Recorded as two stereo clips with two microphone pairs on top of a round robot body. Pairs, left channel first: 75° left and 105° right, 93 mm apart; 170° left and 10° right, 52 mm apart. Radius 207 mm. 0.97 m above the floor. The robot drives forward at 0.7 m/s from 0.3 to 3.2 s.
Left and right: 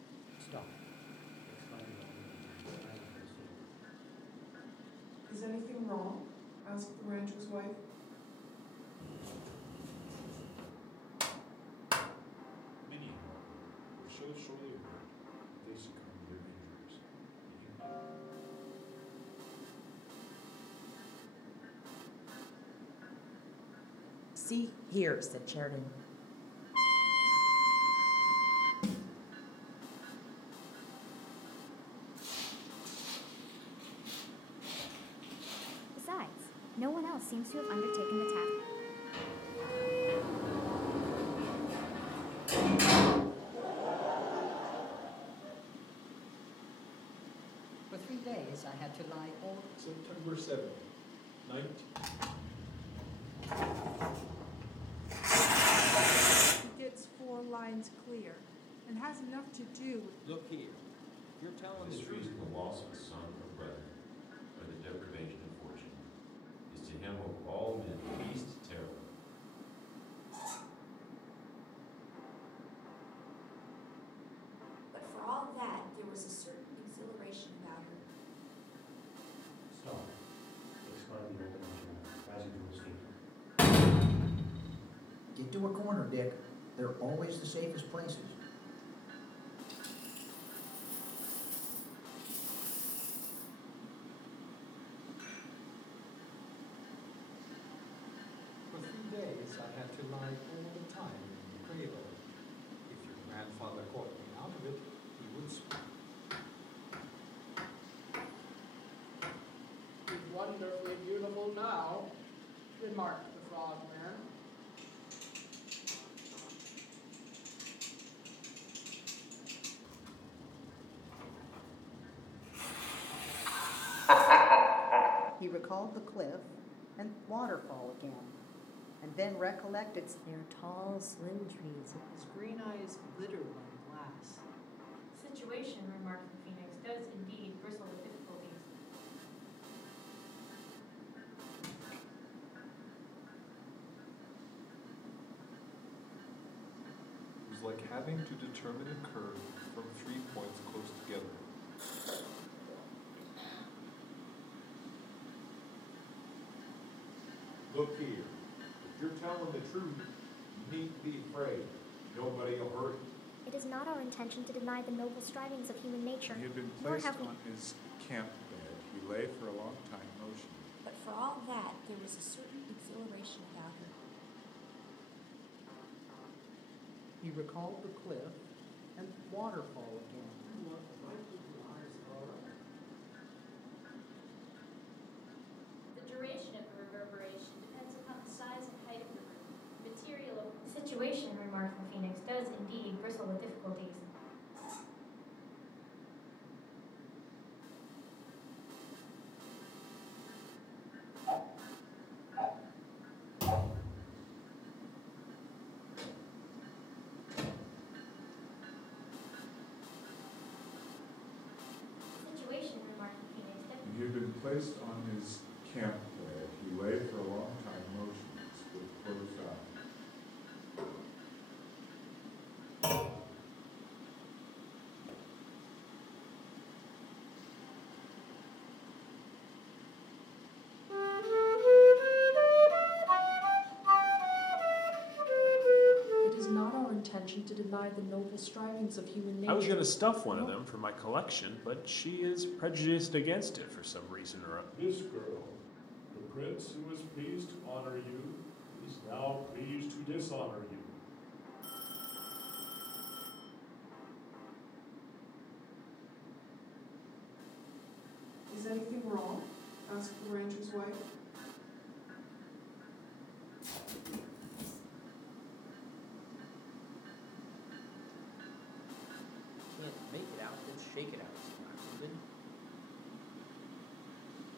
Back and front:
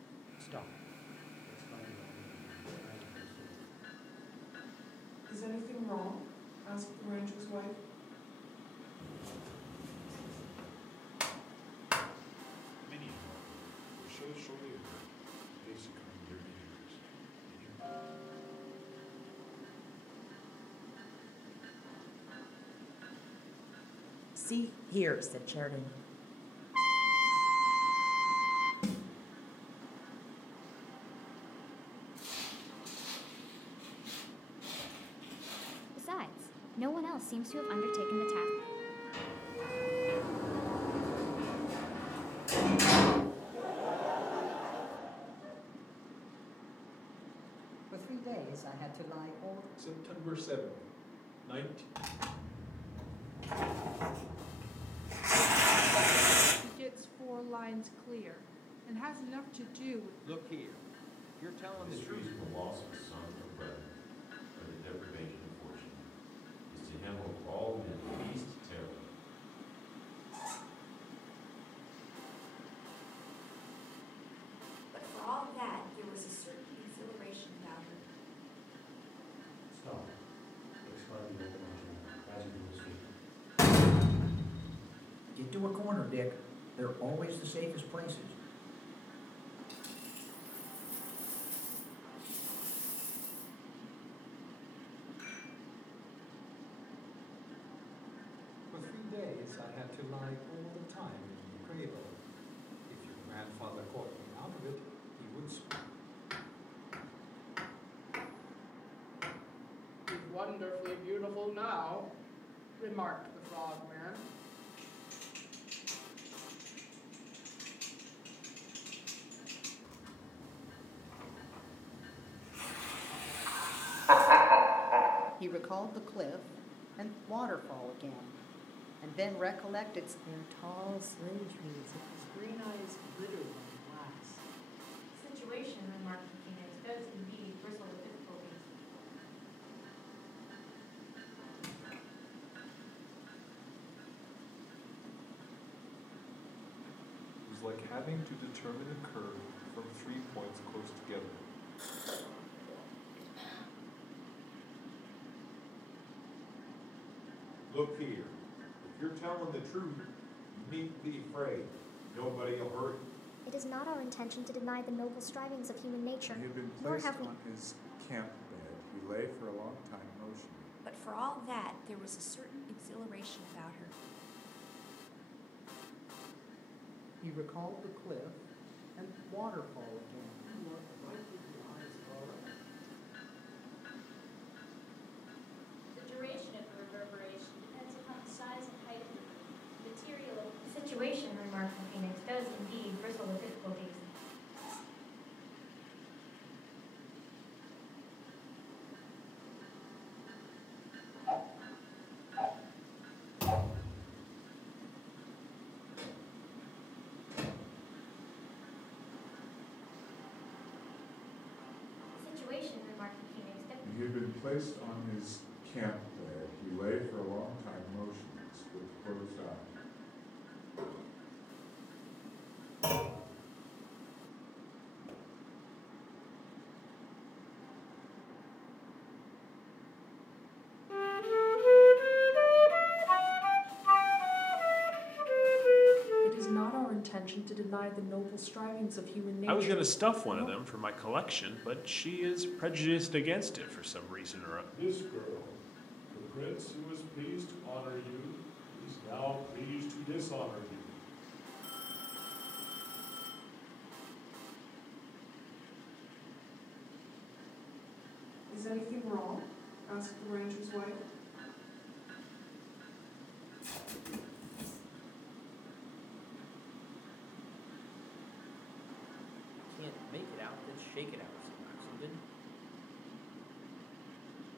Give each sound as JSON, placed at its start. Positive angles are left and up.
{"t": 0.4, "sound": "a man speaking", "azimuth_deg": 85, "distance_m": 0.6}
{"t": 2.6, "sound": "a snare drum", "azimuth_deg": -105, "distance_m": 3.5}
{"t": 5.3, "sound": "a woman speaking", "azimuth_deg": -170, "distance_m": 3.0}
{"t": 9.0, "sound": "a bird", "azimuth_deg": -105, "distance_m": 1.2}
{"t": 11.2, "sound": "a clap", "azimuth_deg": -80, "distance_m": 1.4}
{"t": 12.9, "sound": "a man speaking", "azimuth_deg": -100, "distance_m": 1.3}
{"t": 17.8, "sound": "a guitar", "azimuth_deg": 170, "distance_m": 3.0}
{"t": 24.4, "sound": "a woman speaking", "azimuth_deg": 135, "distance_m": 0.5}
{"t": 26.7, "sound": "a trumpet", "azimuth_deg": 55, "distance_m": 0.7}
{"t": 28.8, "sound": "a snare drum", "azimuth_deg": 125, "distance_m": 0.7}
{"t": 32.1, "sound": "footsteps", "azimuth_deg": -110, "distance_m": 2.5}
{"t": 36.0, "sound": "a woman speaking", "azimuth_deg": -80, "distance_m": 0.6}
{"t": 37.5, "sound": "a violin", "azimuth_deg": -100, "distance_m": 2.0}
{"t": 39.1, "sound": "a sliding door", "azimuth_deg": -175, "distance_m": 3.0}
{"t": 43.3, "sound": "laughter", "azimuth_deg": -115, "distance_m": 1.8}
{"t": 47.9, "sound": "a man speaking", "azimuth_deg": -20, "distance_m": 1.0}
{"t": 49.8, "sound": "a man speaking", "azimuth_deg": -85, "distance_m": 1.9}
{"t": 52.0, "sound": "tearing paper", "azimuth_deg": -40, "distance_m": 0.5}
{"t": 56.6, "sound": "a woman speaking", "azimuth_deg": 30, "distance_m": 0.7}
{"t": 60.2, "sound": "a man speaking", "azimuth_deg": 55, "distance_m": 0.5}
{"t": 61.7, "sound": "a man speaking", "azimuth_deg": 160, "distance_m": 4.0}
{"t": 68.0, "sound": "a drawer", "azimuth_deg": 160, "distance_m": 2.5}
{"t": 70.3, "sound": "a squeak", "azimuth_deg": -115, "distance_m": 4.0}
{"t": 74.9, "sound": "a woman speaking", "azimuth_deg": -145, "distance_m": 2.0}
{"t": 79.7, "sound": "a man speaking", "azimuth_deg": 180, "distance_m": 3.5}
{"t": 83.6, "sound": "a door slam", "azimuth_deg": 150, "distance_m": 1.0}
{"t": 85.4, "sound": "a man speaking", "azimuth_deg": -60, "distance_m": 1.2}
{"t": 89.7, "sound": "a dropped coin", "azimuth_deg": -65, "distance_m": 1.5}
{"t": 95.2, "sound": "a rattle", "azimuth_deg": -165, "distance_m": 3.0}
{"t": 98.7, "sound": "a man speaking", "azimuth_deg": -45, "distance_m": 1.5}
{"t": 105.7, "sound": "hammering", "azimuth_deg": -95, "distance_m": 3.0}
{"t": 110.1, "sound": "a woman speaking", "azimuth_deg": -85, "distance_m": 1.6}
{"t": 114.8, "sound": "typing on a keyboard", "azimuth_deg": -135, "distance_m": 3.0}
{"t": 119.8, "sound": "tearing paper", "azimuth_deg": 135, "distance_m": 1.7}
{"t": 123.5, "sound": "laughter", "azimuth_deg": -5, "distance_m": 1.2}
{"t": 125.4, "sound": "a woman speaking", "azimuth_deg": 75, "distance_m": 0.8}
{"t": 130.2, "sound": "a woman speaking", "azimuth_deg": 15, "distance_m": 0.7}
{"t": 132.1, "sound": "a woman speaking", "azimuth_deg": -25, "distance_m": 1.2}
{"t": 135.1, "sound": "a woman speaking", "azimuth_deg": 170, "distance_m": 3.5}
{"t": 141.6, "sound": "crushing", "azimuth_deg": 135, "distance_m": 0.8}
{"t": 147.5, "sound": "a man speaking", "azimuth_deg": 145, "distance_m": 1.0}
{"t": 151.8, "sound": "a gasp", "azimuth_deg": -110, "distance_m": 1.5}
{"t": 157.7, "sound": "a man speaking", "azimuth_deg": -165, "distance_m": 4.0}
{"t": 163.5, "sound": "a woman speaking", "azimuth_deg": 150, "distance_m": 0.5}
{"t": 166.3, "sound": "a man speaking", "azimuth_deg": -10, "distance_m": 0.6}
{"t": 170.8, "sound": "a woman speaking", "azimuth_deg": -115, "distance_m": 0.7}
{"t": 177.2, "sound": "a woman speaking", "azimuth_deg": -40, "distance_m": 0.7}
{"t": 180.4, "sound": "a man speaking", "azimuth_deg": -165, "distance_m": 4.0}
{"t": 185.9, "sound": "a woman speaking", "azimuth_deg": 145, "distance_m": 2.0}
{"t": 190.6, "sound": "a woman speaking", "azimuth_deg": -80, "distance_m": 3.0}
{"t": 194.5, "sound": "a squeak", "azimuth_deg": -135, "distance_m": 1.9}
{"t": 201.3, "sound": "ticking", "azimuth_deg": -115, "distance_m": 3.0}
{"t": 203.4, "sound": "a thud", "azimuth_deg": -125, "distance_m": 4.0}
{"t": 206.0, "sound": "a microwave", "azimuth_deg": -45, "distance_m": 1.3}
{"t": 212.2, "sound": "a woman speaking", "azimuth_deg": -115, "distance_m": 3.0}
{"t": 213.8, "sound": "a man speaking", "azimuth_deg": -170, "distance_m": 1.1}
{"t": 220.8, "sound": "dishes clattering", "azimuth_deg": -15, "distance_m": 1.2}
{"t": 222.8, "sound": "a clunk", "azimuth_deg": -45, "distance_m": 1.7}
{"t": 225.1, "sound": "a pop", "azimuth_deg": 10, "distance_m": 0.9}
{"t": 230.9, "sound": "a flute", "azimuth_deg": -140, "distance_m": 0.8}
{"t": 236.2, "sound": "a woman speaking", "azimuth_deg": 115, "distance_m": 0.7}
{"t": 239.5, "sound": "a man speaking", "azimuth_deg": 60, "distance_m": 0.7}
{"t": 244.7, "sound": "a man speaking", "azimuth_deg": 145, "distance_m": 2.5}
{"t": 251.6, "sound": "a phone ringing", "azimuth_deg": -60, "distance_m": 1.0}
{"t": 258.5, "sound": "a woman speaking", "azimuth_deg": -155, "distance_m": 2.5}
{"t": 263.6, "sound": "tape being pulled", "azimuth_deg": 120, "distance_m": 1.8}
{"t": 269.6, "sound": "a man speaking", "azimuth_deg": -55, "distance_m": 0.8}